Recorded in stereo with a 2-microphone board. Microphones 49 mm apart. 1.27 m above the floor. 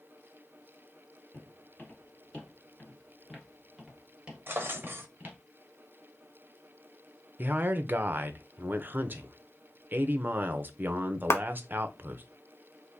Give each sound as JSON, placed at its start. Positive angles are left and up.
{"t": 1.3, "sound": "footsteps", "side_deg": 40, "distance_m": 1.6}
{"t": 4.5, "sound": "a drawer", "side_deg": -45, "distance_m": 0.8}
{"t": 7.4, "sound": "a man speaking", "side_deg": -40, "distance_m": 0.6}
{"t": 11.3, "sound": "a clap", "side_deg": 60, "distance_m": 0.7}